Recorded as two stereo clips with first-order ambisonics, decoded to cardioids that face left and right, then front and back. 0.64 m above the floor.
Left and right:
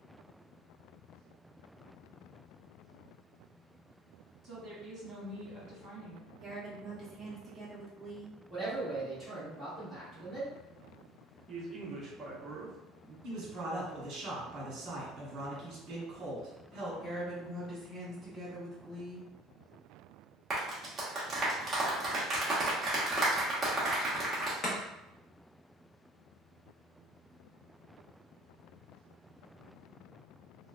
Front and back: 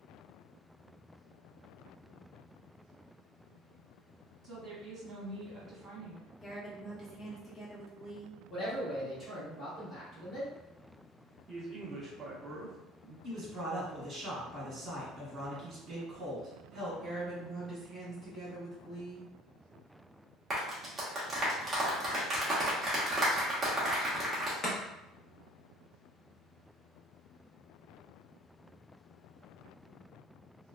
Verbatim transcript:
So there is no need of defining. Garabin rubbed his hands together with glee. Whatever way they turned brought them back to the middle. He is English by birth. He was brought up with a shock by the sight of Roniki's big colt. Help, Garabin rubbed his hands together with glee.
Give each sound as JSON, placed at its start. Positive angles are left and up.
{"t": 4.4, "sound": "a woman speaking", "azimuth_deg": -135, "distance_m": 1.4}
{"t": 6.4, "sound": "a woman speaking", "azimuth_deg": -30, "distance_m": 0.6}
{"t": 8.5, "sound": "a man speaking", "azimuth_deg": 5, "distance_m": 1.1}
{"t": 11.5, "sound": "a man speaking", "azimuth_deg": -130, "distance_m": 0.6}
{"t": 13.2, "sound": "a man speaking", "azimuth_deg": -130, "distance_m": 1.2}
{"t": 17.0, "sound": "a woman speaking", "azimuth_deg": -170, "distance_m": 1.2}
{"t": 20.5, "sound": "a clap", "azimuth_deg": -135, "distance_m": 0.8}
{"t": 24.6, "sound": "chopping", "azimuth_deg": 50, "distance_m": 0.7}